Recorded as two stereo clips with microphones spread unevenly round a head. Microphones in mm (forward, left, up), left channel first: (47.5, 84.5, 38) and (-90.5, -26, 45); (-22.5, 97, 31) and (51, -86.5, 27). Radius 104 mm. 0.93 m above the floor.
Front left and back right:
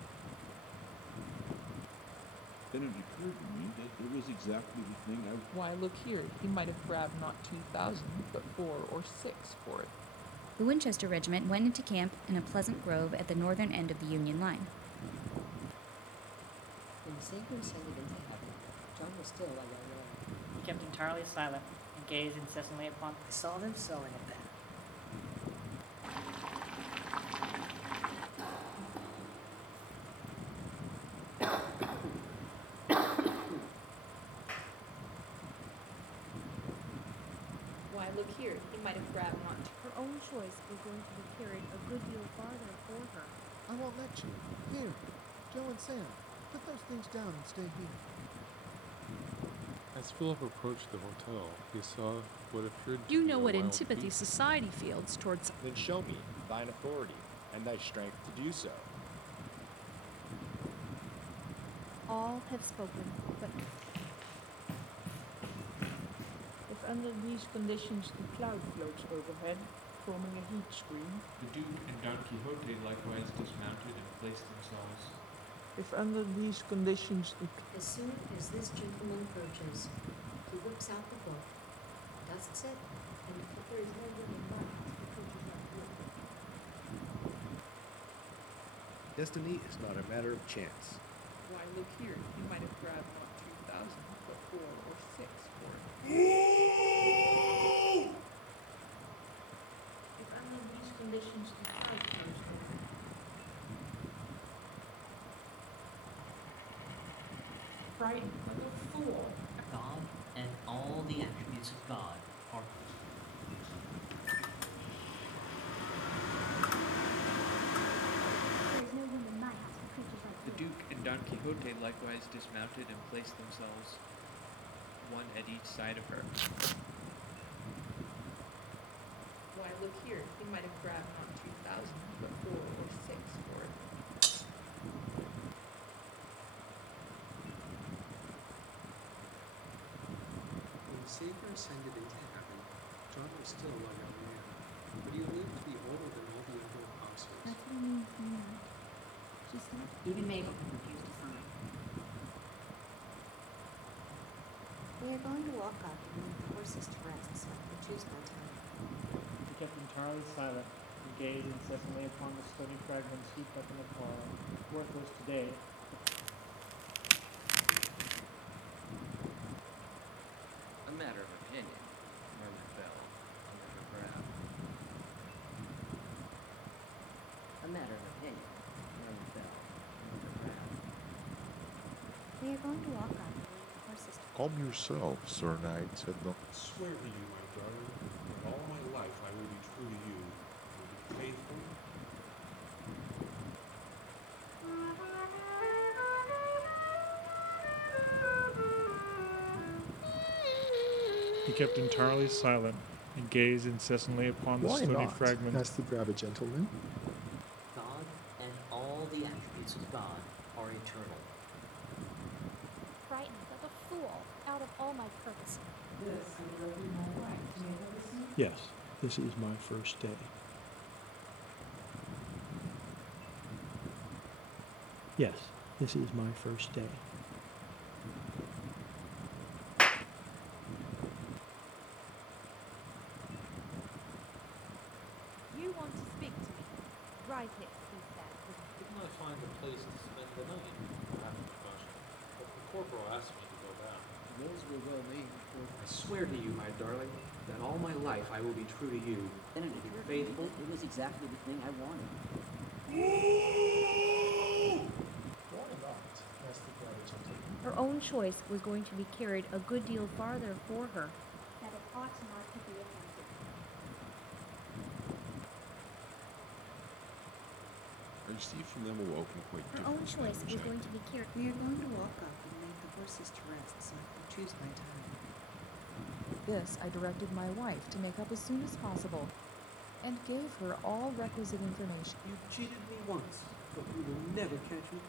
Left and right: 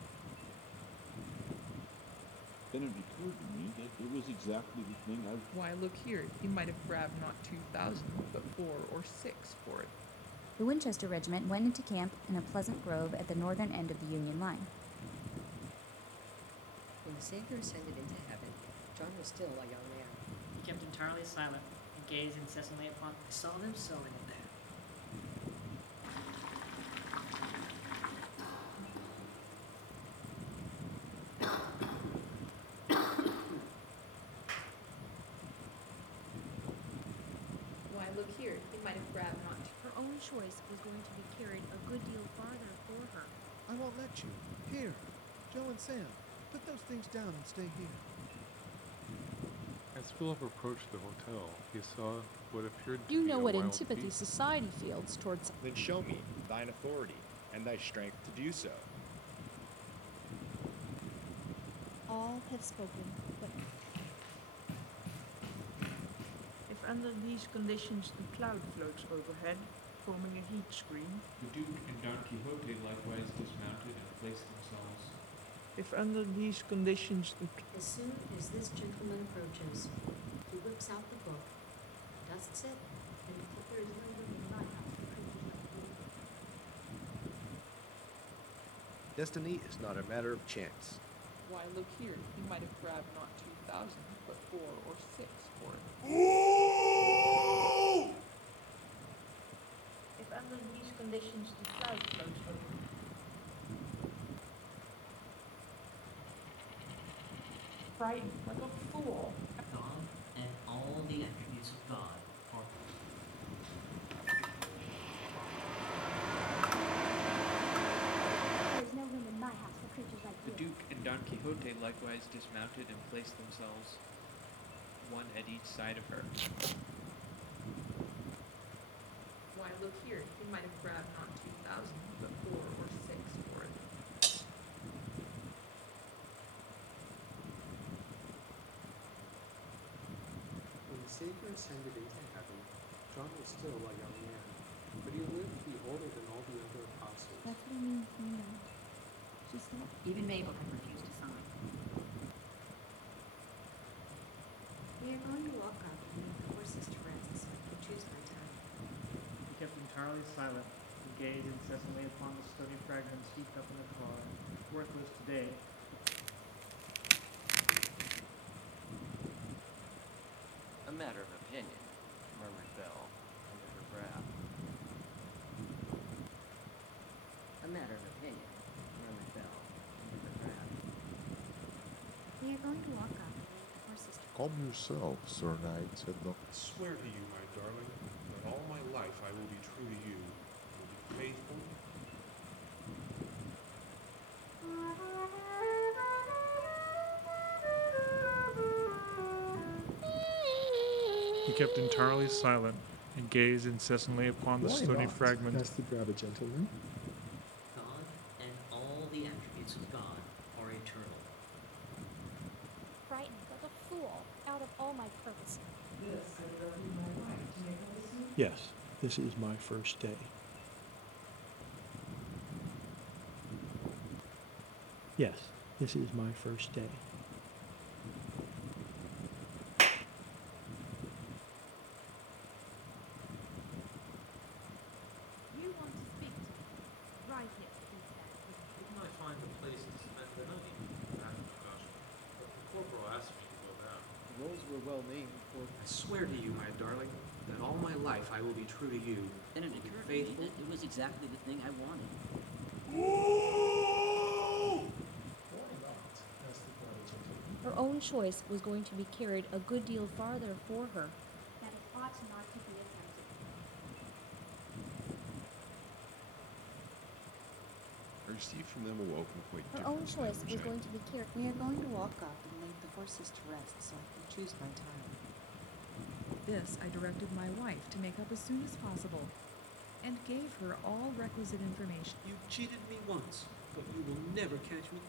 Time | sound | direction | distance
2.7 | a man speaking | 55° left | 1.1 m
5.5 | a woman speaking | 85° left | 1.0 m
10.6 | a woman speaking | 175° right | 0.6 m
17.1 | a man speaking | 25° right | 2 m
20.6 | a man speaking | 135° left | 2.5 m
23.2 | a man speaking | 140° left | 2.5 m
26.0 | boiling | 135° left | 2 m
28.4 | a cough | 135° left | 2 m
34.5 | a clap | 45° right | 4 m
37.9 | a woman speaking | 165° left | 3.5 m
39.8 | a woman speaking | 65° right | 1.2 m
43.7 | a man speaking | 85° right | 0.5 m
50.0 | a man speaking | 170° right | 0.6 m
53.1 | a woman speaking | 135° right | 0.5 m
55.6 | a man speaking | 90° right | 0.9 m
62.1 | a woman speaking | 140° left | 0.7 m
63.6 | running footsteps | 130° left | 7 m
66.7 | a woman speaking | 75° right | 1.4 m
71.4 | a man speaking | 165° left | 6 m
75.8 | a woman speaking | 80° right | 0.6 m
77.7 | a woman speaking | 75° left | 3 m
83.7 | a woman speaking | 85° left | 3.5 m
89.2 | a man speaking | 25° left | 0.9 m
91.5 | a woman speaking | 5° right | 2 m
96.0 | a scream | 40° left | 3.5 m
100.2 | a woman speaking | 15° left | 5.5 m
101.6 | a dropped coin | 115° left | 2 m
108.0 | a woman speaking | 160° right | 6 m
109.7 | a man speaking | 125° left | 7.5 m
112.7 | a microwave | 15° left | 1.3 m
118.7 | a woman speaking | 160° right | 2 m
120.4 | a man speaking | 65° left | 2.0 m
126.3 | tape being pulled | 130° right | 0.6 m
129.5 | a woman speaking | 80° left | 3 m
134.2 | breaking glass | 125° right | 1.4 m
140.9 | a man speaking | 145° right | 3 m
147.4 | a woman speaking | 50° left | 2 m
150.0 | a woman speaking | 25° right | 6 m
155.0 | a woman speaking | 145° left | 3.5 m
159.5 | a man speaking | 90° left | 2 m
166.1 | a crack | 115° right | 0.5 m
170.9 | a woman speaking | 160° right | 2.0 m
177.6 | a woman speaking | 75° left | 1.6 m
182.4 | a woman speaking | 50° right | 2 m
184.3 | a man speaking | 135° left | 0.6 m
186.4 | a man speaking | 20° right | 5 m
191.1 | a door slam | 110° left | 9 m
194.6 | a flute | 40° left | 2 m
200.0 | singing | straight ahead | 0.6 m
201.5 | a man speaking | 95° right | 0.5 m
204.6 | a man speaking | 125° left | 0.8 m
207.8 | a man speaking | 145° left | 3.5 m
213.1 | a woman speaking | 100° right | 0.8 m
216.0 | a woman speaking | 115° left | 9.5 m
218.4 | a man speaking | 15° right | 0.8 m
222.6 | footsteps | 40° right | 5 m
225.2 | a man speaking | 105° right | 0.6 m
229.8 | a clap | 40° right | 0.5 m
235.4 | a woman speaking | 130° left | 1.0 m
238.8 | a man speaking | 95° left | 3.5 m
244.3 | a man speaking | 15° left | 2 m
245.8 | a man speaking | 55° right | 3.5 m
249.6 | a man speaking | 65° right | 2.5 m
252.9 | a scream | 170° right | 3 m
255.5 | a man speaking | 155° left | 5 m
257.6 | a woman speaking | 35° right | 0.8 m
261.6 | a woman speaking | 55° right | 2 m
268.2 | a man speaking | 100° right | 1.0 m
269.7 | a woman speaking | 40° left | 0.9 m
271.4 | a woman speaking | straight ahead | 2 m
276.5 | a woman speaking | 100° left | 1.0 m
282.2 | a man speaking | 40° right | 3 m